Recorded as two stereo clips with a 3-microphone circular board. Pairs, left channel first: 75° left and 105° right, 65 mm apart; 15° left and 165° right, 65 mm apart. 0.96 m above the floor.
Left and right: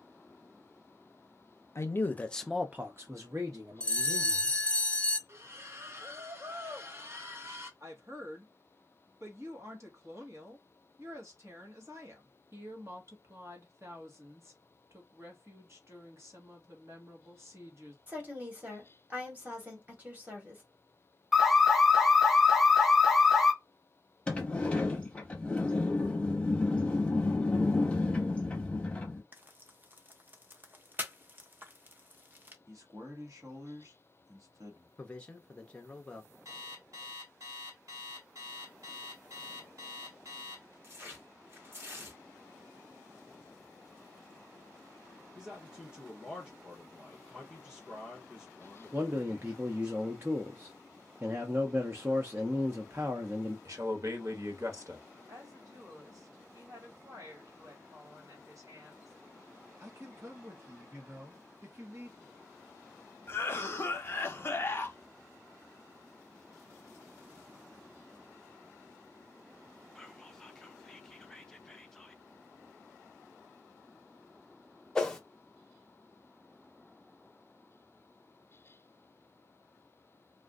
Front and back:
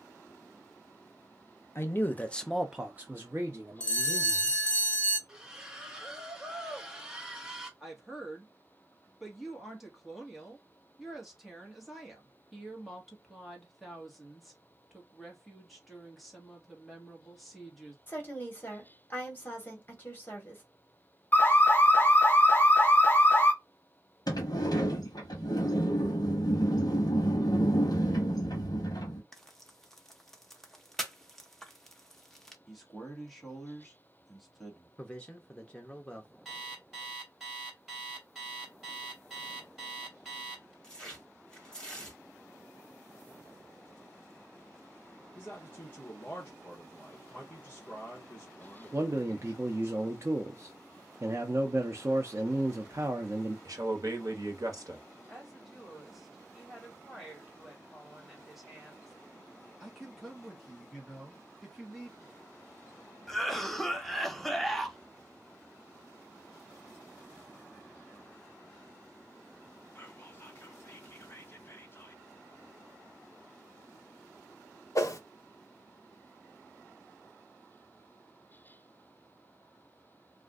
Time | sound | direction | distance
1.8 | a man speaking | 50° left | 0.7 m
3.8 | a bell | 40° left | 0.6 m
5.3 | a splash | 90° right | 0.7 m
7.8 | a woman speaking | 75° right | 1.4 m
12.5 | a woman speaking | 75° right | 1.3 m
18.1 | a woman speaking | 45° right | 1.4 m
21.3 | an alarm | 20° right | 0.7 m
24.3 | a sliding door | straight ahead | 0.9 m
29.3 | frying | 65° right | 0.6 m
32.7 | a man speaking | 75° right | 1.3 m
35.0 | a man speaking | 50° left | 0.5 m
36.5 | an alarm clock | 75° right | 1.9 m
40.8 | tearing paper | 60° right | 1.3 m
45.4 | a man speaking | 35° right | 0.9 m
48.9 | a man speaking | 140° right | 0.5 m
53.6 | a man speaking | 135° right | 1.1 m
55.3 | a woman speaking | 75° right | 1.9 m
59.8 | a man speaking | 75° right | 0.9 m
63.3 | a cough | 100° left | 0.7 m
70.0 | whispering | 5° right | 0.8 m
75.0 | a whoosh | 5° right | 0.7 m